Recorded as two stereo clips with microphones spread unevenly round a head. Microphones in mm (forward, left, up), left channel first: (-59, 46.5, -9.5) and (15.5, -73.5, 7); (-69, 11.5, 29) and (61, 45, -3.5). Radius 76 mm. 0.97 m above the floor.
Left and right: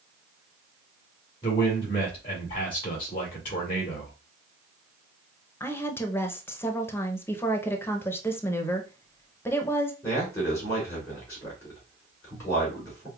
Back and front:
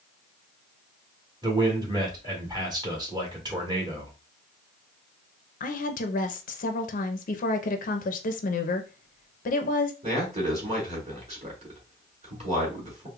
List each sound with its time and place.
1.4 s a man speaking: 65° left, 1.9 m
5.6 s a woman speaking: 175° right, 0.6 m
10.0 s a man speaking: 50° left, 2.5 m